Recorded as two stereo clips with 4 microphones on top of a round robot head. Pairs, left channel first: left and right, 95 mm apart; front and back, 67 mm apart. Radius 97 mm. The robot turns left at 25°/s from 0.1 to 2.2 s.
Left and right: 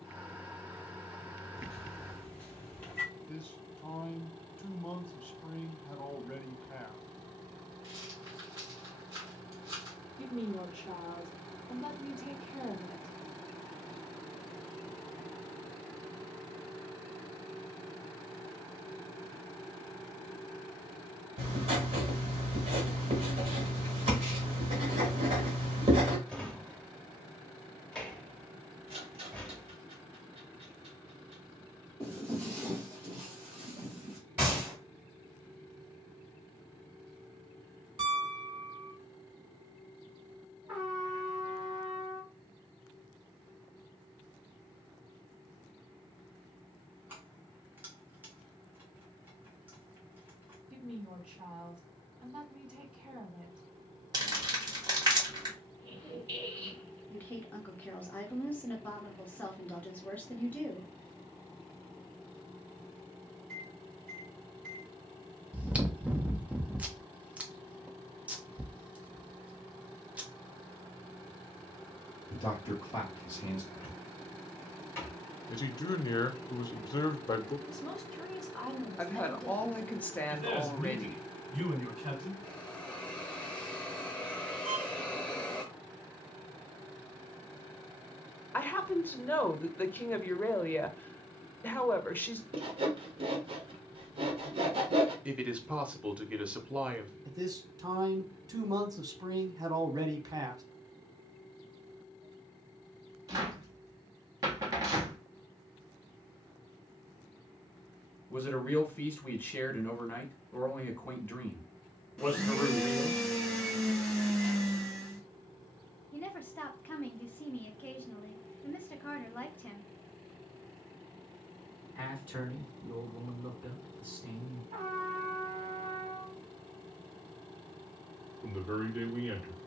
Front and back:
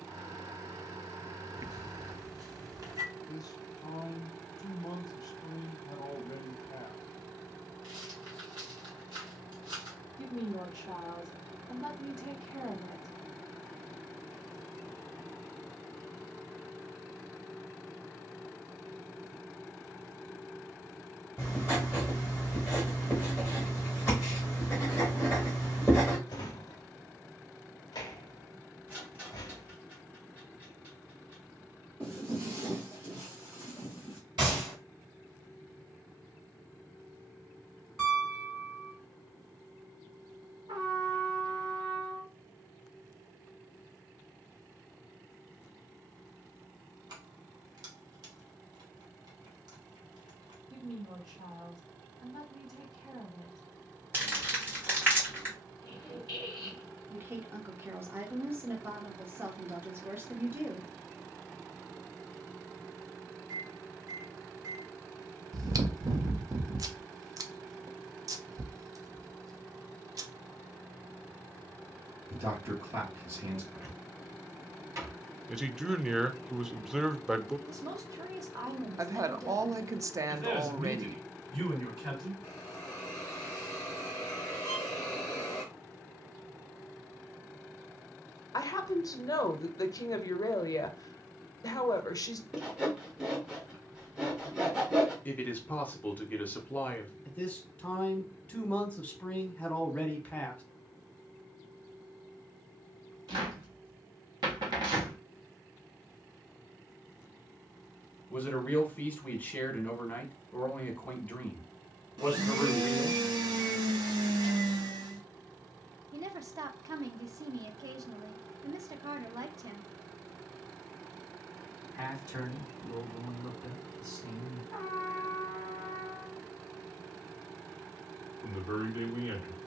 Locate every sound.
1.6 s a microwave: straight behind, 1.0 m; by 3.0 s 165° left, 1.0 m
3.1 s a man speaking: 20° left, 0.8 m
7.8 s a rattle: 150° right, 1.1 m
10.2 s a woman speaking: 170° right, 1.9 m
21.4 s writing: 100° right, 0.9 m
26.3 s a drawer: 10° left, 0.5 m
28.9 s a rattle: 110° right, 1.5 m
32.0 s footsteps: 145° left, 0.9 m; by 34.2 s 105° right, 1.3 m
34.4 s a gunshot: 165° right, 2 m
38.0 s a piano: 85° right, 0.5 m
40.7 s a trumpet: 160° right, 1.8 m
47.1 s keys jangling: 160° right, 1.0 m
50.7 s a woman speaking: 170° right, 2.5 m
54.1 s crumpling: 125° right, 1.6 m
55.8 s a squeak: 160° right, 2 m
57.1 s a woman speaking: 150° left, 0.8 m
63.5 s a microwave: 175° left, 1.5 m
65.5 s chewing: 165° right, 0.5 m
72.3 s a man speaking: 135° left, 1.8 m
73.7 s a cupboard door: 150° left, 1.3 m
75.5 s a man speaking: 105° left, 0.6 m
77.7 s a woman speaking: 175° left, 0.9 m
79.0 s a woman speaking: 160° left, 0.5 m
80.3 s a man speaking: 170° right, 2 m
82.4 s a hiss: 15° left, 0.7 m
84.6 s a violin: 160° right, 1.4 m
88.5 s a woman speaking: 20° left, 0.6 m
92.5 s sawing: 100° right, 0.7 m
95.2 s a man speaking: 25° right, 0.7 m
97.2 s a man speaking: 60° right, 0.9 m
103.3 s a cupboard door: 150° right, 0.5 m
108.3 s a man speaking: 40° left, 1.0 m
112.2 s a blender: 175° left, 0.6 m
116.1 s a woman speaking: 160° left, 0.6 m
122.0 s a man speaking: 160° right, 2.5 m
124.7 s a trumpet: 85° right, 0.9 m
128.4 s a man speaking: 170° right, 1.9 m